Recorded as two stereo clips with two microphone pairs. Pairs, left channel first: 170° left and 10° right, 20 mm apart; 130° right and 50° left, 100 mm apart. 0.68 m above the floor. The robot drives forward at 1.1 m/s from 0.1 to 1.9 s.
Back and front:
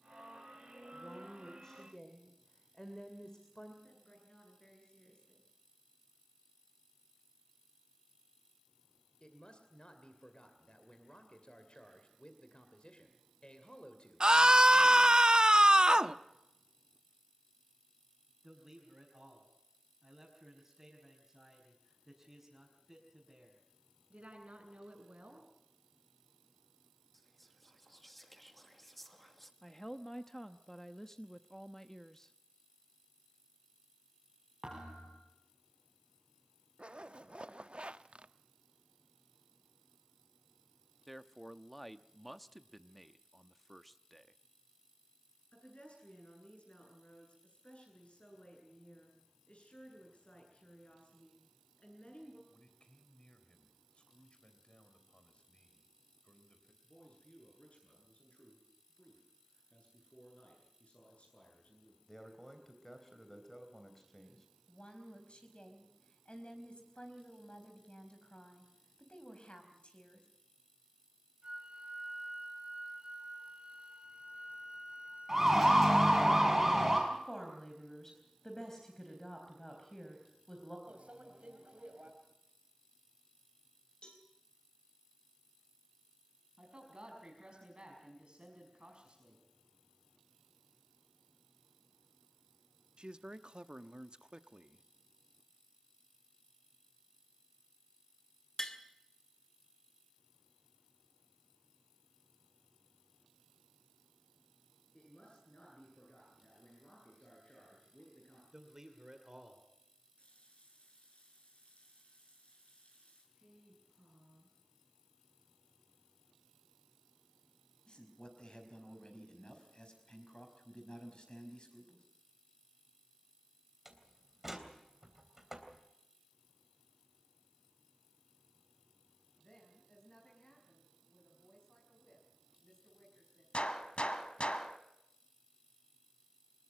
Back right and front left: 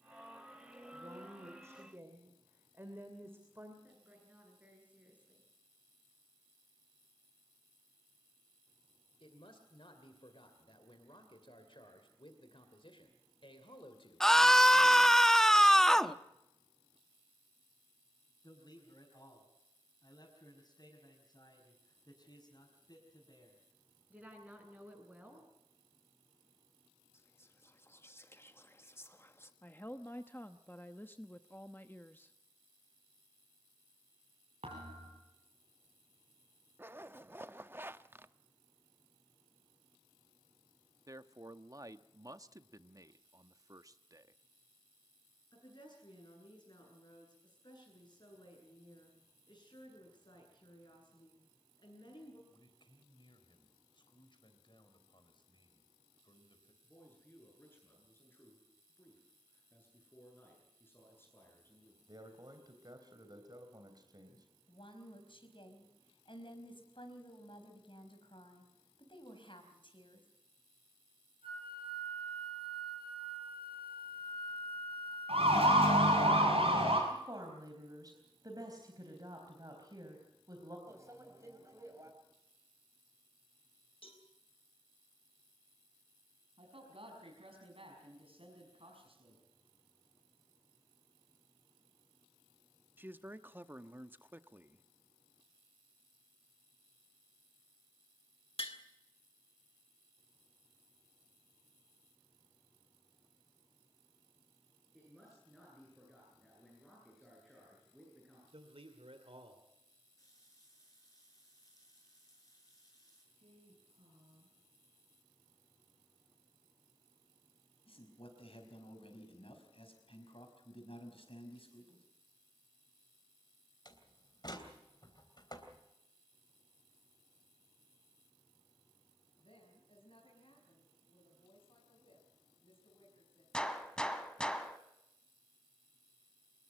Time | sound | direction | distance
0.9 | a woman speaking | 90° left | 2.5 m
3.8 | a woman speaking | 125° left | 9 m
9.2 | a man speaking | 155° right | 2.5 m
14.2 | a scream | 45° right | 0.8 m
18.4 | a man speaking | 85° right | 5 m
24.1 | a woman speaking | 25° right | 7 m
27.1 | whispering | 115° right | 1.2 m
29.6 | a woman speaking | 165° right | 0.9 m
34.6 | a thud | 40° left | 7 m
36.8 | a zipper | 15° right | 0.6 m
41.1 | a man speaking | 85° left | 0.8 m
45.5 | a woman speaking | 175° right | 9.5 m
52.5 | a man speaking | 165° right | 4 m
56.8 | a man speaking | 160° left | 9.5 m
62.1 | a man speaking | 95° left | 3 m
64.7 | a woman speaking | 160° right | 4.5 m
71.4 | a flute | 25° left | 7 m
75.3 | a siren | 65° left | 7 m
77.1 | a woman speaking | 100° left | 4 m
80.9 | a microwave | 10° right | 4 m
84.0 | a cowbell | 150° right | 4.5 m
86.6 | a man speaking | 30° left | 5 m
93.0 | a man speaking | 15° right | 1.0 m
98.6 | tapping | 130° right | 1.7 m
104.9 | a man speaking | 135° left | 9.5 m
108.5 | a man speaking | 55° left | 2.5 m
110.2 | a running tap | 175° left | 7 m
113.3 | a woman speaking | 60° left | 9.5 m
117.9 | a man speaking | 150° right | 5 m
123.8 | a door slam | 85° right | 3 m
129.4 | a woman speaking | 155° right | 5 m
133.5 | a gunshot | 150° left | 1.4 m